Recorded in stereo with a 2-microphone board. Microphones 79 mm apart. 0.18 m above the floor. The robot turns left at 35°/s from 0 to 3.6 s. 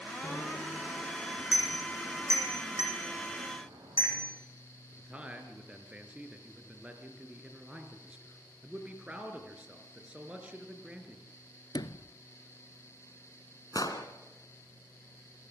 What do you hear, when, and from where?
0.2 s a bicycle bell: 35° left (ahead or behind), 7.5 m; by 4.3 s 80° right, 7.5 m
4.9 s a man speaking: 15° right (ahead or behind), 3.5 m
11.7 s a sliding door: 60° left (ahead or behind), 0.8 m
13.8 s an explosion: 50° left (ahead or behind), 2 m